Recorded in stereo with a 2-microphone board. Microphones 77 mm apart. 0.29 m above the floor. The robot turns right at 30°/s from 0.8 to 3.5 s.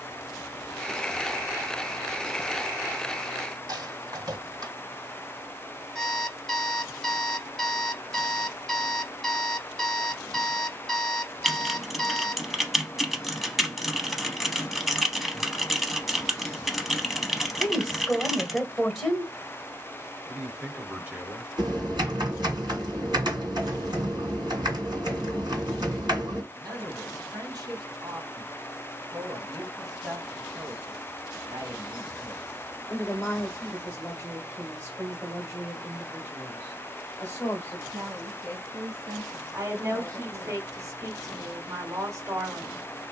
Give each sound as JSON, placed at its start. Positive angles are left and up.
{"t": 3.7, "sound": "a rattle", "side_deg": -60, "distance_m": 2.0}
{"t": 6.0, "sound": "an alarm clock", "side_deg": 5, "distance_m": 0.6}
{"t": 11.4, "sound": "typing on a keyboard", "side_deg": -5, "distance_m": 0.6}
{"t": 17.6, "sound": "a woman speaking", "side_deg": 0, "distance_m": 1.1}
{"t": 20.3, "sound": "a man speaking", "side_deg": -20, "distance_m": 0.9}
{"t": 21.6, "sound": "typing on a keyboard", "side_deg": -70, "distance_m": 2.0}
{"t": 26.6, "sound": "a man speaking", "side_deg": -55, "distance_m": 2.5}
{"t": 32.9, "sound": "a woman speaking", "side_deg": 20, "distance_m": 1.1}
{"t": 37.9, "sound": "a woman speaking", "side_deg": -40, "distance_m": 1.7}
{"t": 39.5, "sound": "a woman speaking", "side_deg": -50, "distance_m": 2.0}